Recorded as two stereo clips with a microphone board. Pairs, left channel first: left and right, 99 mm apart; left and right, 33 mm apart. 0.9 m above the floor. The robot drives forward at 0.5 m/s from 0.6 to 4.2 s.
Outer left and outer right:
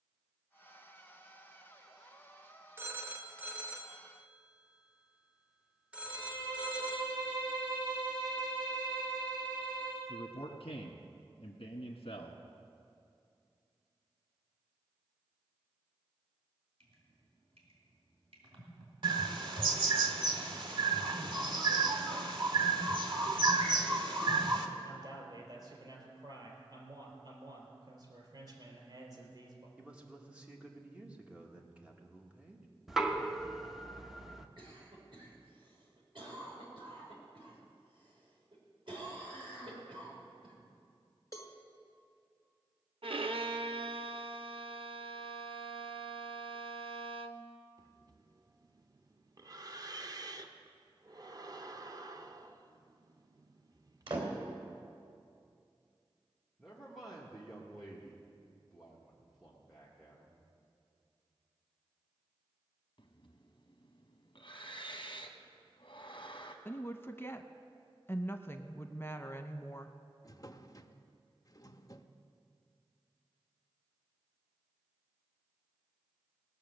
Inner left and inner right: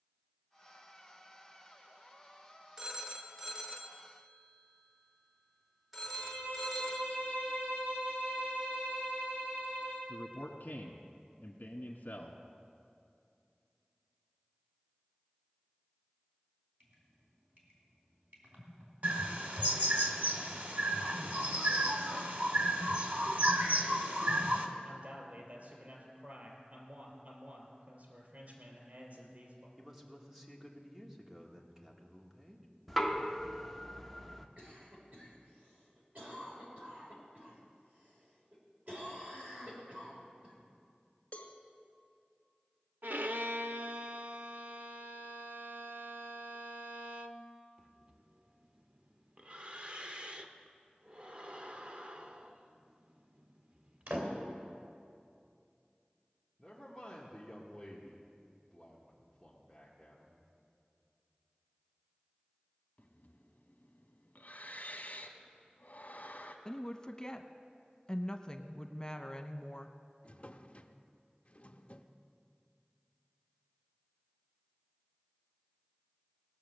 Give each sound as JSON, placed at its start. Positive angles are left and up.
{"t": 2.8, "sound": "a phone ringing", "side_deg": -25, "distance_m": 0.7}
{"t": 6.0, "sound": "a violin", "side_deg": -60, "distance_m": 5.5}
{"t": 10.1, "sound": "a man speaking", "side_deg": 65, "distance_m": 1.1}
{"t": 16.8, "sound": "dripping", "side_deg": -70, "distance_m": 3.0}
{"t": 19.0, "sound": "a bird", "side_deg": -55, "distance_m": 1.1}
{"t": 24.9, "sound": "a man speaking", "side_deg": -50, "distance_m": 3.5}
{"t": 29.8, "sound": "a man speaking", "side_deg": -10, "distance_m": 1.4}
{"t": 32.9, "sound": "knocking", "side_deg": 0, "distance_m": 0.7}
{"t": 34.6, "sound": "a cough", "side_deg": -60, "distance_m": 4.0}
{"t": 41.3, "sound": "a cowbell", "side_deg": 35, "distance_m": 1.6}
{"t": 43.0, "sound": "a violin", "side_deg": -65, "distance_m": 0.6}
{"t": 47.8, "sound": "breathing", "side_deg": -40, "distance_m": 0.7}
{"t": 54.1, "sound": "a door slam", "side_deg": -75, "distance_m": 2.5}
{"t": 56.6, "sound": "a man speaking", "side_deg": 0, "distance_m": 1.4}
{"t": 63.0, "sound": "breathing", "side_deg": 50, "distance_m": 0.9}
{"t": 66.7, "sound": "a woman speaking", "side_deg": 20, "distance_m": 0.6}
{"t": 70.2, "sound": "a drawer", "side_deg": 35, "distance_m": 0.5}